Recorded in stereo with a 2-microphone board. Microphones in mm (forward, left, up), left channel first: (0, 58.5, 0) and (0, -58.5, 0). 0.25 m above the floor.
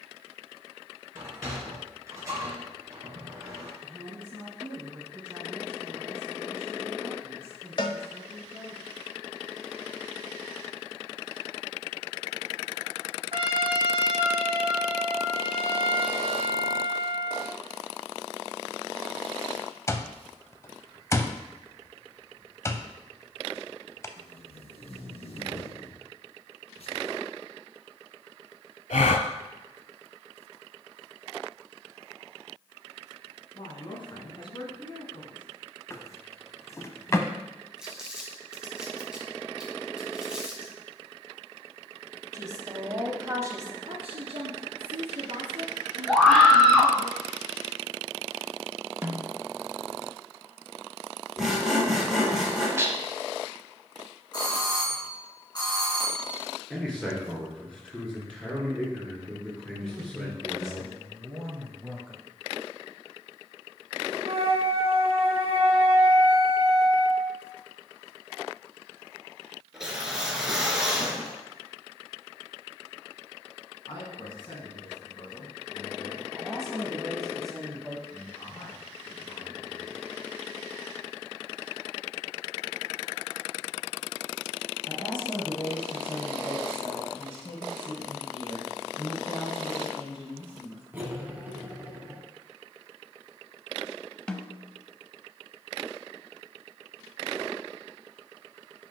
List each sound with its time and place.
1.1 s a sliding door: 25° right (ahead or behind), 3 m
3.8 s a woman speaking: 10° right (ahead or behind), 2.5 m
7.8 s a cowbell: 45° left (ahead or behind), 0.5 m
13.3 s a trumpet: 50° right (ahead or behind), 3 m
19.9 s an alarm clock: 25° left (ahead or behind), 0.6 m
24.2 s tape being pulled: 65° left (ahead or behind), 1.3 m
28.9 s a gasp: 80° left, 0.7 m
33.5 s a woman speaking: 45° left (ahead or behind), 2 m
35.9 s a drawer: 25° left (ahead or behind), 0.6 m
37.8 s crumpling: 5° right (ahead or behind), 2 m
42.3 s a woman speaking: 30° right (ahead or behind), 1.2 m
43.9 s a woman speaking: 60° right (ahead or behind), 2.5 m
46.1 s a scream: 10° left (ahead or behind), 3.5 m
49.0 s a snare drum: 20° right (ahead or behind), 0.8 m
51.4 s sawing: 5° right (ahead or behind), 2.5 m
52.8 s dishes clattering: 20° right (ahead or behind), 0.8 m
54.3 s a doorbell: 35° left (ahead or behind), 3.5 m
56.7 s a man speaking: 5° left (ahead or behind), 3 m
59.8 s a man speaking: 5° right (ahead or behind), 1.2 m
64.2 s a flute: 60° right (ahead or behind), 1.4 m
69.7 s a whoosh: 5° right (ahead or behind), 1.6 m
73.9 s a man speaking: 50° left (ahead or behind), 2.5 m
76.3 s a woman speaking: centre (ahead or behind), 1.3 m
78.1 s a man speaking: 20° left (ahead or behind), 3.5 m
84.9 s a woman speaking: 40° left (ahead or behind), 3.5 m
90.9 s cutlery clinking: 15° right (ahead or behind), 1.2 m
94.3 s a snare drum: 10° left (ahead or behind), 0.7 m